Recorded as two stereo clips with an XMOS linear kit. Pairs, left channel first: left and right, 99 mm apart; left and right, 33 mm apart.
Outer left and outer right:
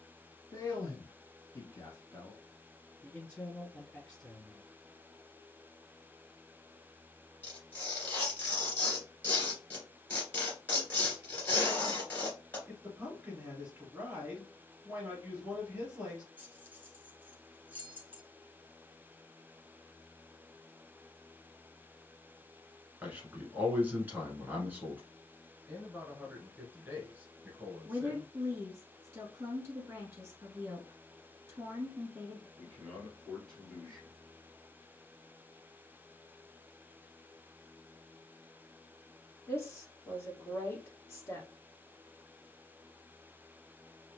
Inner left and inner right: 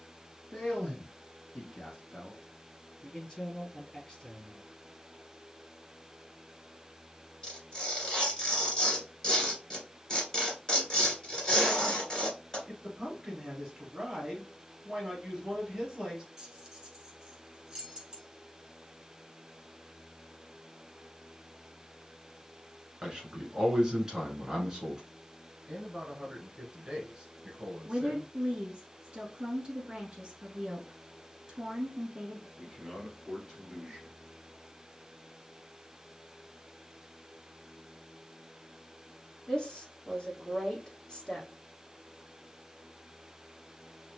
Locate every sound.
0.5 s a man speaking: 35° left (ahead or behind), 1.5 m
3.0 s a man speaking: 15° left (ahead or behind), 2 m
7.4 s tearing paper: 20° left (ahead or behind), 2.0 m
12.7 s a man speaking: 10° right (ahead or behind), 1.9 m
16.4 s keys jangling: 20° right (ahead or behind), 1.0 m
23.0 s a man speaking: 20° right (ahead or behind), 1.1 m
25.7 s a man speaking: 20° right (ahead or behind), 1.1 m
27.9 s a woman speaking: 25° right (ahead or behind), 1.3 m
32.6 s a man speaking: 5° left (ahead or behind), 1.6 m
39.5 s a woman speaking: 30° left (ahead or behind), 1.2 m